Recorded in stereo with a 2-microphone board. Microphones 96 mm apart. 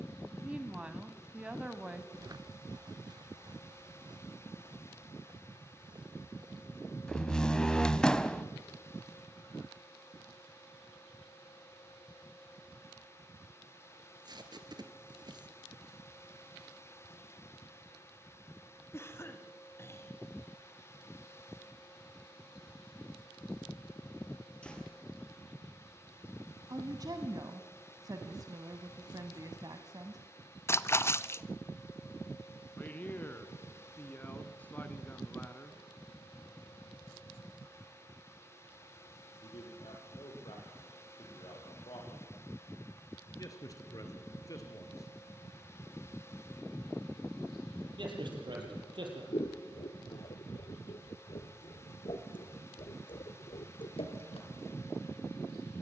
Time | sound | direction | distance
0.4 | a woman speaking | 10° right (ahead or behind) | 1.7 m
2.1 | footsteps | 45° right (ahead or behind) | 1.2 m
7.1 | a door slam | 10° left (ahead or behind) | 0.9 m
14.0 | tape being pulled | 45° right (ahead or behind) | 2 m
18.9 | a cough | 25° left (ahead or behind) | 1.7 m
24.6 | a door slam | 10° left (ahead or behind) | 3.5 m
26.7 | a woman speaking | 40° right (ahead or behind) | 1.7 m
30.7 | a splash | 25° left (ahead or behind) | 0.6 m
32.8 | a man speaking | 20° left (ahead or behind) | 1.8 m
39.4 | a man speaking | 55° left (ahead or behind) | 7 m
43.4 | a man speaking | 35° left (ahead or behind) | 3.5 m
48.0 | a man speaking | 55° right (ahead or behind) | 6.5 m
49.3 | scissors | 55° left (ahead or behind) | 2.5 m
54.0 | dripping | 75° left (ahead or behind) | 3 m